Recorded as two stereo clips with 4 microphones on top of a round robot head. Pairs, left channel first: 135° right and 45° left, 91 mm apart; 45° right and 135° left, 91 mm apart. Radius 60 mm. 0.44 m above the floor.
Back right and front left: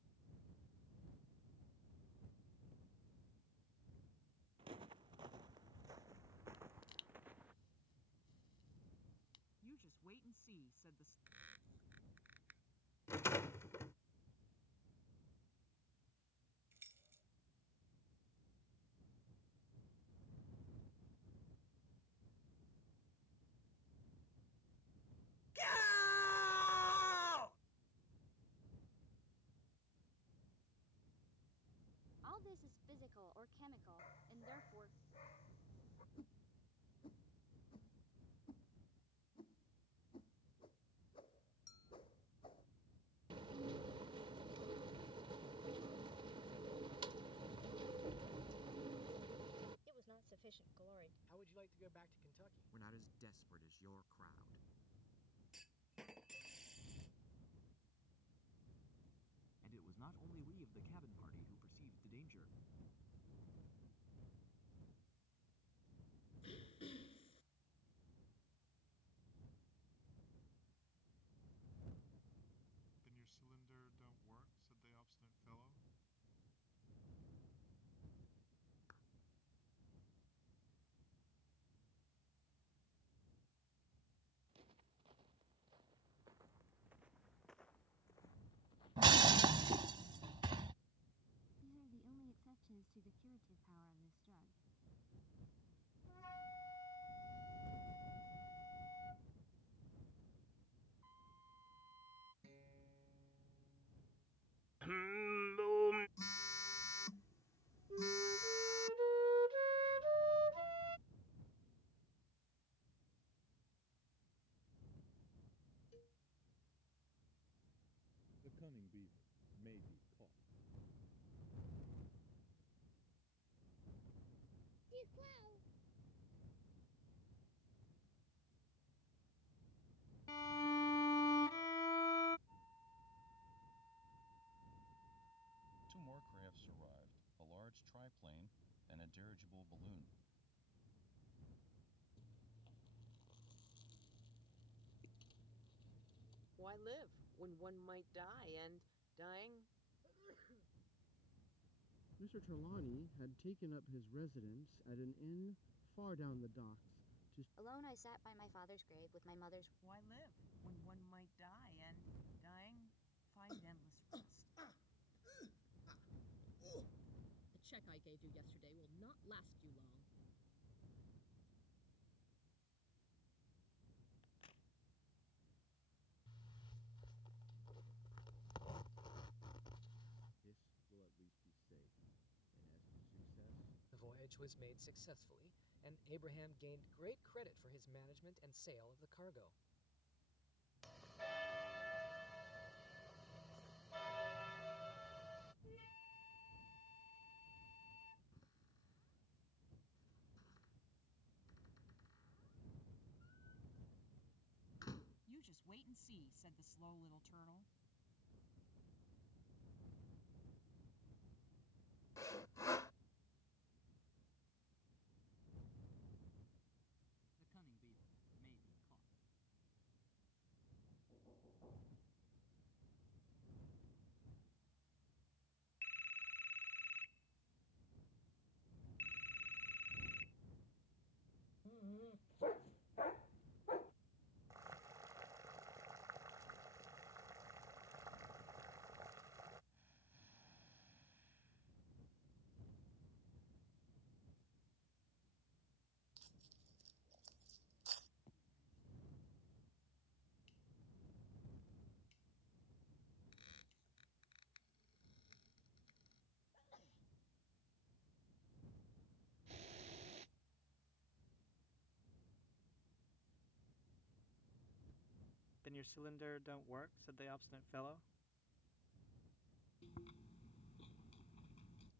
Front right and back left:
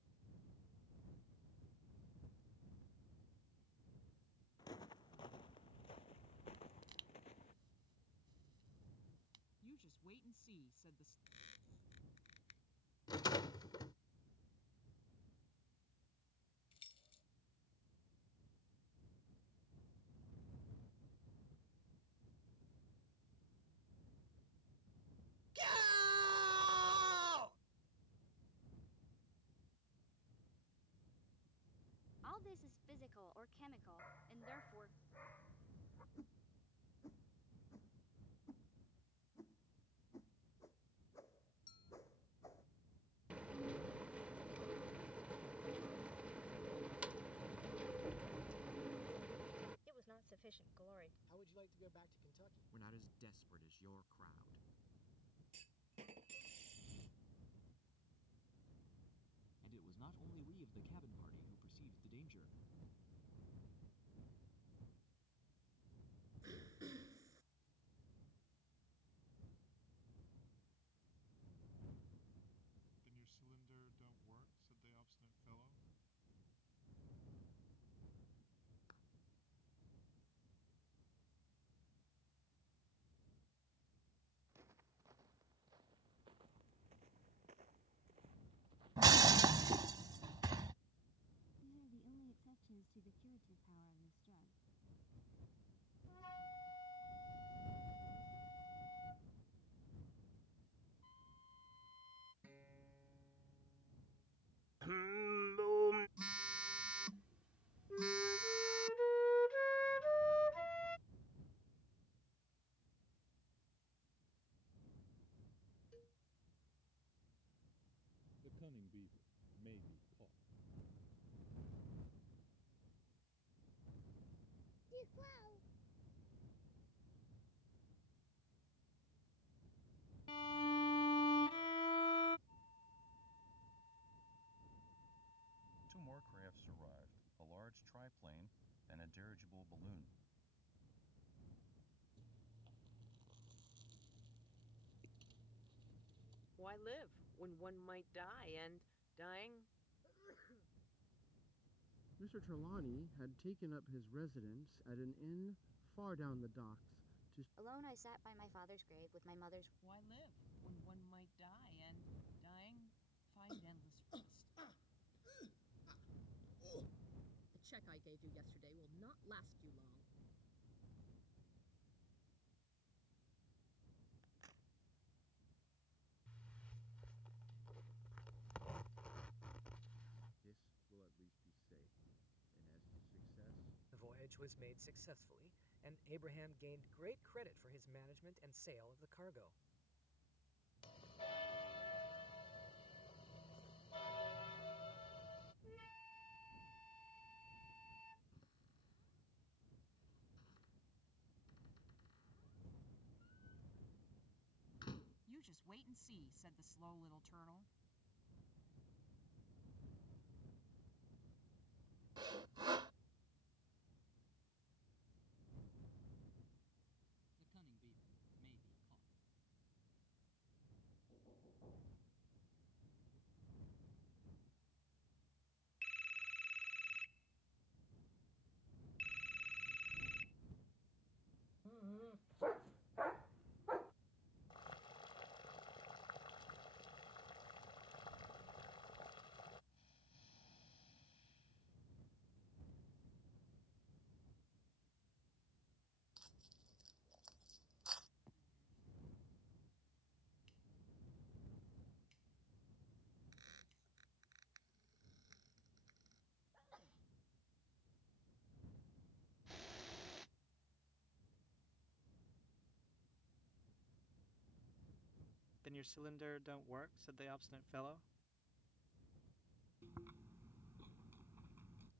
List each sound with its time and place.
4.6 s footsteps: 10° left; by 7.5 s 35° right
6.5 s a pop: straight behind
9.6 s a woman speaking: 70° right
11.3 s a squeak: 30° right
13.1 s a rattle: 80° right
16.7 s keys jangling: 25° right
25.6 s a scream: 160° left
32.2 s a woman speaking: 40° left
34.0 s a dog barking: 115° right
36.1 s a whoosh: 100° right
41.7 s a clink: 85° right
43.3 s dishes clattering: 60° left
49.9 s a woman speaking: 60° left
51.3 s a man speaking: 65° right
52.7 s a man speaking: 85° right
55.5 s a clunk: 130° left
59.6 s a man speaking: 70° right
66.4 s throat clearing: 165° right
73.0 s a man speaking: 130° left
78.9 s a clap: 75° right
84.5 s footsteps: 75° left; by 89.8 s 165° right
89.0 s breaking glass: 85° left
91.6 s a woman speaking: 40° right
96.1 s a flute: 85° right
101.0 s a trumpet: 25° right
102.4 s a guitar: 65° left
104.8 s singing: 115° left
106.2 s a phone buzzing: 155° right
107.9 s a flute: 35° left
115.9 s a cowbell: 120° right
118.4 s a man speaking: 100° left
124.9 s a child speaking: 15° left
130.3 s a violin: 85° right
132.5 s a flute: 55° right
135.9 s a man speaking: 75° left
142.2 s chewing: straight behind
146.6 s a woman speaking: 30° left
150.0 s a sneeze: 10° left
152.2 s a man speaking: 135° right
157.6 s a woman speaking: straight behind
159.8 s a woman speaking: 75° right
163.5 s a shout: 85° right
167.5 s a woman speaking: 170° right
174.2 s a crack: 170° right
176.3 s a zipper: 120° right
180.4 s a man speaking: 135° right
183.9 s a man speaking: 165° right
190.8 s a bell: 50° right
195.6 s a flute: 125° right
198.3 s a door slam: 85° right
205.3 s a woman speaking: 135° right
212.2 s sawing: 170° left
217.4 s a man speaking: 155° left
221.1 s knocking: 80° right
225.8 s a phone ringing: 115° right
231.7 s a dog barking: 135° right
234.5 s boiling: 10° right
239.7 s an explosion: 25° right
246.2 s tearing paper: 55° left
248.3 s a finger snap: 140° right
253.3 s a squeak: 170° right
256.5 s a sneeze: 145° right
259.5 s a hiss: 50° left
265.6 s a man speaking: 165° right
269.8 s chewing: 155° right